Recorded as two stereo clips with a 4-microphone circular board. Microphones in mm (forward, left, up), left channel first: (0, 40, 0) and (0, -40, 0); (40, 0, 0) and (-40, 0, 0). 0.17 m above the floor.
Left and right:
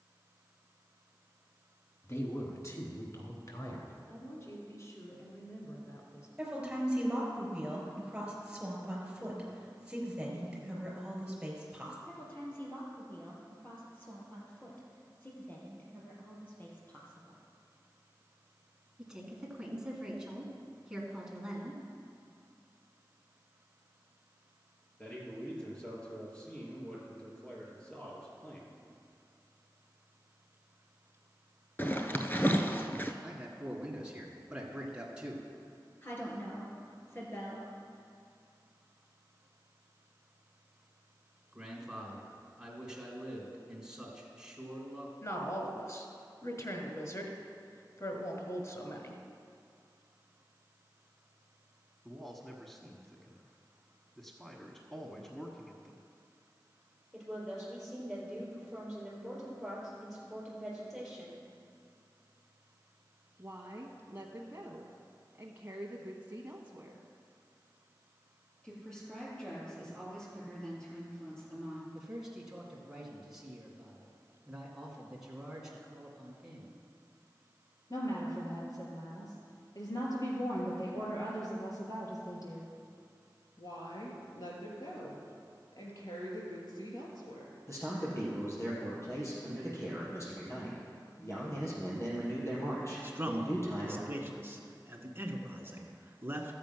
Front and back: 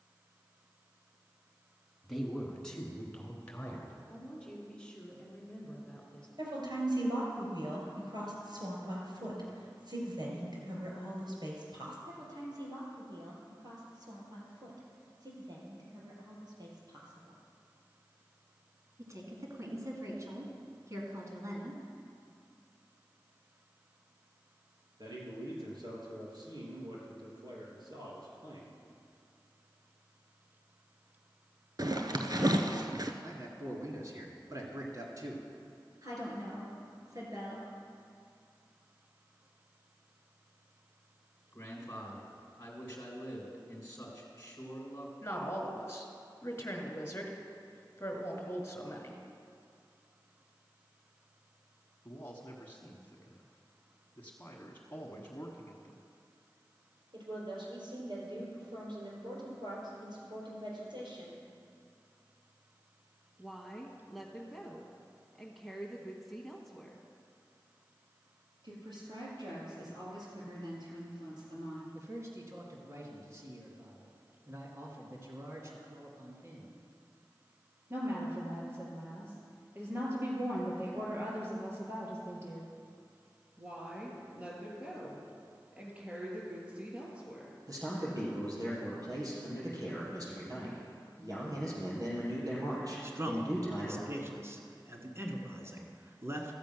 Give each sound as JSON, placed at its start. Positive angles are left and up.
{"t": 2.0, "sound": "a man speaking", "azimuth_deg": 90, "distance_m": 1.7}
{"t": 4.1, "sound": "a woman speaking", "azimuth_deg": 70, "distance_m": 2.0}
{"t": 6.4, "sound": "a woman speaking", "azimuth_deg": -170, "distance_m": 3.5}
{"t": 12.1, "sound": "a woman speaking", "azimuth_deg": 150, "distance_m": 3.5}
{"t": 19.0, "sound": "a woman speaking", "azimuth_deg": -170, "distance_m": 2.0}
{"t": 25.0, "sound": "a man speaking", "azimuth_deg": 165, "distance_m": 3.0}
{"t": 31.8, "sound": "a zipper", "azimuth_deg": 150, "distance_m": 0.8}
{"t": 33.2, "sound": "a man speaking", "azimuth_deg": -165, "distance_m": 2.0}
{"t": 36.0, "sound": "a woman speaking", "azimuth_deg": 145, "distance_m": 3.5}
{"t": 41.5, "sound": "a man speaking", "azimuth_deg": -25, "distance_m": 1.7}
{"t": 45.2, "sound": "a woman speaking", "azimuth_deg": 50, "distance_m": 1.7}
{"t": 52.0, "sound": "a man speaking", "azimuth_deg": 10, "distance_m": 1.1}
{"t": 57.1, "sound": "a woman speaking", "azimuth_deg": 180, "distance_m": 4.5}
{"t": 63.4, "sound": "a woman speaking", "azimuth_deg": -85, "distance_m": 1.1}
{"t": 68.6, "sound": "a woman speaking", "azimuth_deg": 170, "distance_m": 4.0}
{"t": 71.9, "sound": "a man speaking", "azimuth_deg": -170, "distance_m": 2.0}
{"t": 77.9, "sound": "a woman speaking", "azimuth_deg": 125, "distance_m": 3.5}
{"t": 83.6, "sound": "a woman speaking", "azimuth_deg": 105, "distance_m": 3.0}
{"t": 87.7, "sound": "a man speaking", "azimuth_deg": 140, "distance_m": 4.0}
{"t": 93.0, "sound": "a man speaking", "azimuth_deg": -140, "distance_m": 1.4}